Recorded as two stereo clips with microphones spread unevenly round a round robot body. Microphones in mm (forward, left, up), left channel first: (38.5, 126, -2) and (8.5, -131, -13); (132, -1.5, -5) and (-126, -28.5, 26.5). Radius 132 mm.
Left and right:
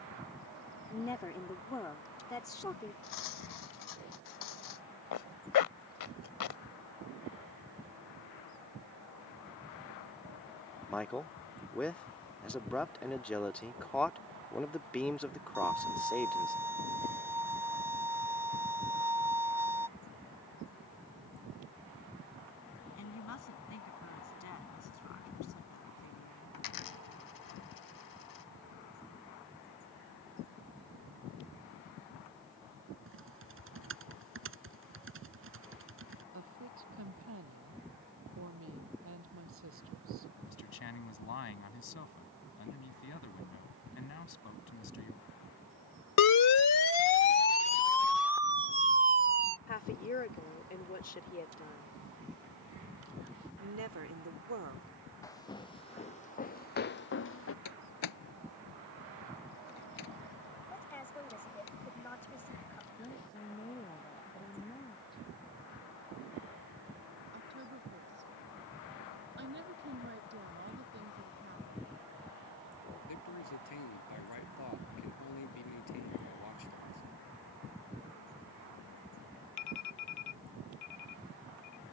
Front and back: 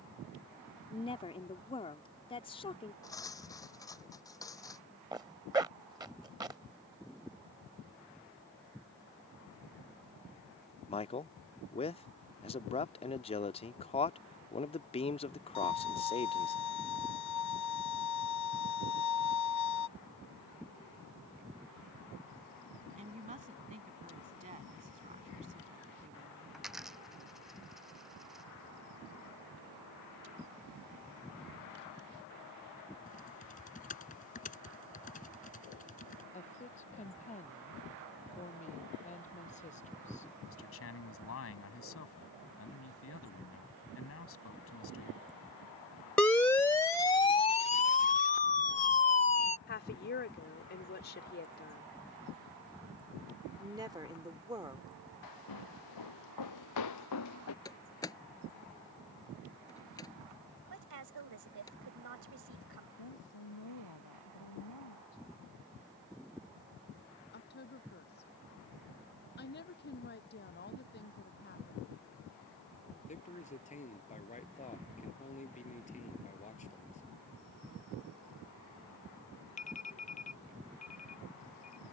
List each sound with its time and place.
0.9 s a woman speaking: 15° left
3.0 s cutlery clinking: 85° left
5.1 s a zipper: 110° left
10.9 s a man speaking: straight ahead
15.6 s a violin: 15° right
23.0 s a woman speaking: 120° left
26.5 s a dropped coin: 95° left
33.1 s typing on a keyboard: 55° right
36.3 s a woman speaking: 60° right
40.4 s a man speaking: 45° left
46.2 s a siren: 90° left; by 49.6 s 55° right
49.7 s a woman speaking: 35° left
53.6 s a woman speaking: 95° right
55.2 s footsteps: 5° left; by 57.5 s 45° left
57.6 s a door slam: 85° left
60.7 s a woman speaking: 165° left
63.0 s a woman speaking: 10° left
67.3 s a woman speaking: 45° right
73.1 s a man speaking: 70° left
79.6 s an alarm: 70° left